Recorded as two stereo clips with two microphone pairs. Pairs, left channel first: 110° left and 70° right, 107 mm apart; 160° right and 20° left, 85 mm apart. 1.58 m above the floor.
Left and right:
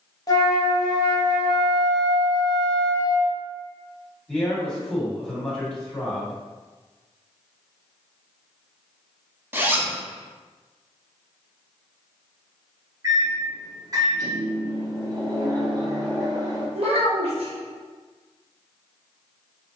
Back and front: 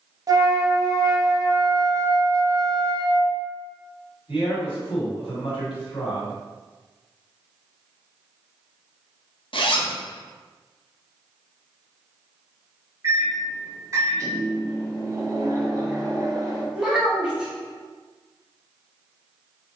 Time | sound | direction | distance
0.3 | a flute | 60° left | 0.7 m
4.3 | a man speaking | 165° right | 1.8 m
9.5 | a zipper | 140° right | 0.6 m
13.0 | a microwave | 25° right | 0.9 m
16.8 | a child speaking | 60° right | 1.4 m